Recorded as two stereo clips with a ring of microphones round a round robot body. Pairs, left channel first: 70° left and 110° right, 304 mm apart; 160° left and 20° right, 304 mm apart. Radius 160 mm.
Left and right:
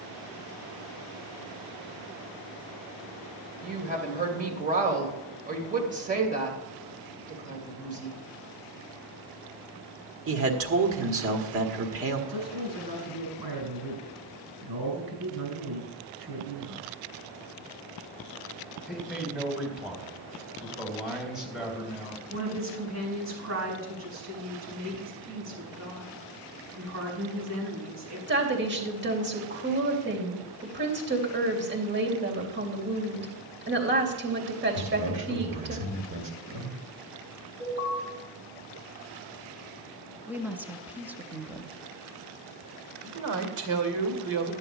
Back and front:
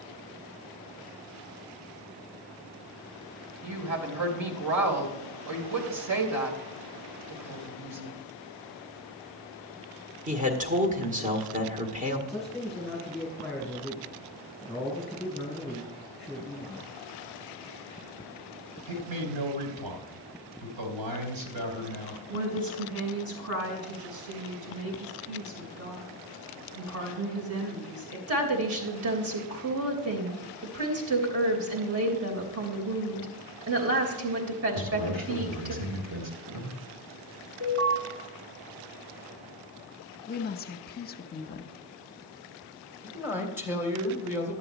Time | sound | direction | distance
3.6 | a woman speaking | 50° right | 2.5 m
10.3 | a man speaking | 80° right | 1.9 m
12.3 | a man speaking | 115° right | 5.5 m
18.9 | a man speaking | 25° right | 3 m
22.3 | a woman speaking | 65° right | 5 m
28.3 | a woman speaking | 60° right | 3 m
34.7 | a man speaking | 65° right | 2.5 m
37.6 | an alarm | 40° right | 4.5 m
40.3 | a woman speaking | 170° left | 0.9 m
43.0 | a man speaking | 105° right | 2.5 m